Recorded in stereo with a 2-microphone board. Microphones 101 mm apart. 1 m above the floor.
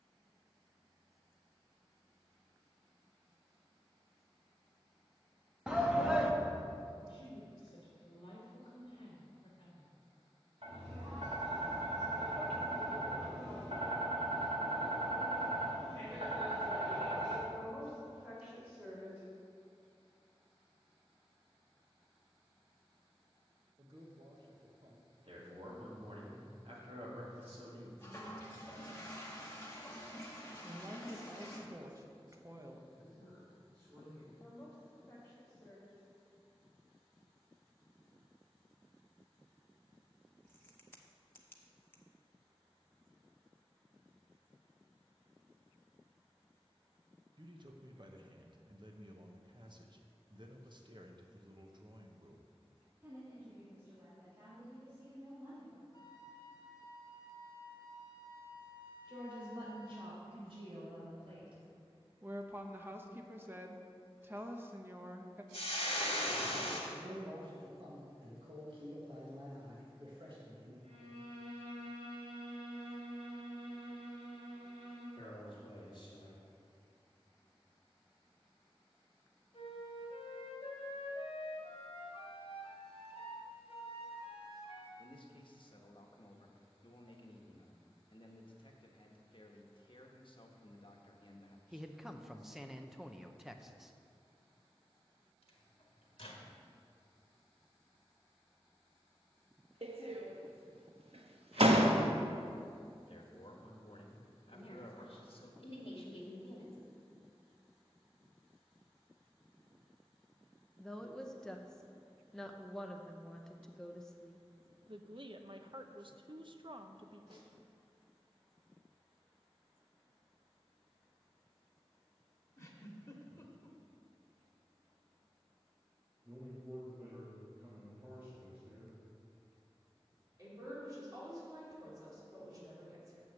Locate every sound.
5.7 s a shout: 10° right (ahead or behind), 1.3 m
7.1 s a woman speaking: 65° left (ahead or behind), 2 m
10.6 s tapping: 75° right (ahead or behind), 2.5 m
17.5 s a woman speaking: 15° right (ahead or behind), 4 m
23.8 s a man speaking: 55° right (ahead or behind), 1.3 m
25.3 s a man speaking: 70° right (ahead or behind), 2 m
28.0 s a toilet flushing: 25° left (ahead or behind), 1.3 m
30.6 s a woman speaking: 30° right (ahead or behind), 0.9 m
33.0 s a man speaking: 50° right (ahead or behind), 4 m
34.4 s a woman speaking: 10° left (ahead or behind), 1.6 m
40.4 s a crack: 20° left (ahead or behind), 0.8 m
47.4 s a man speaking: 50° right (ahead or behind), 0.8 m
53.0 s a woman speaking: 25° right (ahead or behind), 2 m
55.9 s a flute: 40° left (ahead or behind), 1.8 m
59.1 s a woman speaking: 60° right (ahead or behind), 3.5 m
62.2 s a woman speaking: 20° right (ahead or behind), 0.8 m
65.5 s frying: 85° left, 1.6 m
66.9 s a man speaking: 50° right (ahead or behind), 1.6 m
70.8 s a violin: 65° right (ahead or behind), 2.5 m
75.2 s a man speaking: 50° left (ahead or behind), 2.5 m
79.5 s a flute: 75° left (ahead or behind), 2.0 m
85.0 s a man speaking: 55° left (ahead or behind), 1.0 m
91.7 s a man speaking: 5° right (ahead or behind), 0.6 m
95.4 s a microwave: 75° left (ahead or behind), 1.5 m
99.8 s a door slam: 75° right (ahead or behind), 0.7 m
103.1 s a man speaking: 65° left (ahead or behind), 1.2 m
104.5 s a woman speaking: 70° left (ahead or behind), 2 m
110.8 s a woman speaking: 5° left (ahead or behind), 0.7 m
114.9 s a woman speaking: 55° right (ahead or behind), 0.5 m
117.3 s a snare drum: 55° right (ahead or behind), 1.5 m
122.6 s a giggle: 30° left (ahead or behind), 1.1 m
126.2 s a man speaking: 20° right (ahead or behind), 1.6 m
130.4 s a woman speaking: 35° right (ahead or behind), 3 m